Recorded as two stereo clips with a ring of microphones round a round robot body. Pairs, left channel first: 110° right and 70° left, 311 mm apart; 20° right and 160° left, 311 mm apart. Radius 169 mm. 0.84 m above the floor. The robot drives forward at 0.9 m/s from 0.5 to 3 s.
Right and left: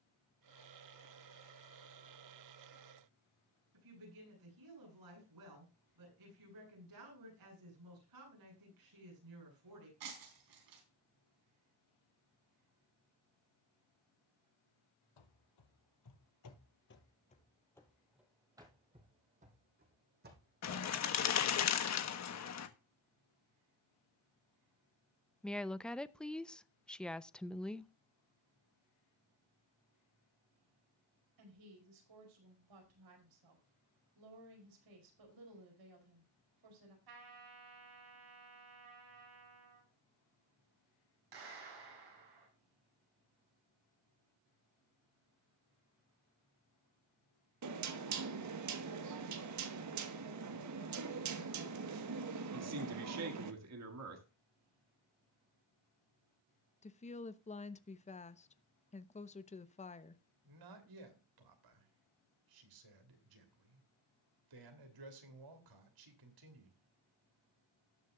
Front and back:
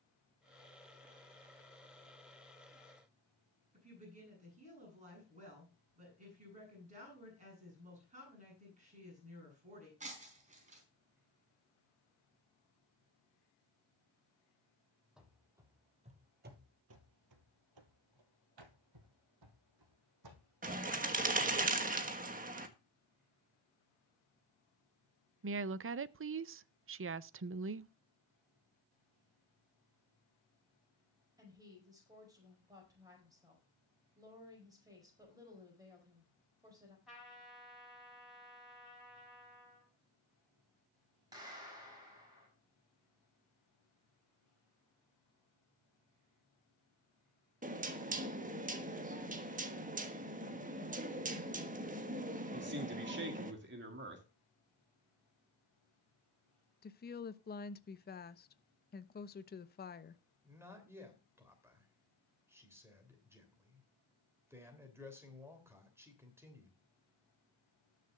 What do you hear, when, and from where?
3.7 s a woman speaking: 90° left, 9 m
10.0 s breaking glass: 90° left, 4 m
15.2 s running footsteps: 115° right, 1.9 m; by 21.6 s 120° left, 4 m
20.6 s a bird: 140° right, 1.3 m
25.4 s a woman speaking: 160° left, 0.6 m
31.4 s a woman speaking: 80° left, 5 m
37.1 s a trumpet: 70° left, 8 m
41.3 s a clap: 80° left, 7 m
47.6 s knocking: 95° left, 1.4 m
52.5 s a man speaking: 105° left, 2 m
56.8 s a woman speaking: 60° right, 0.9 m
60.5 s a man speaking: 75° left, 3 m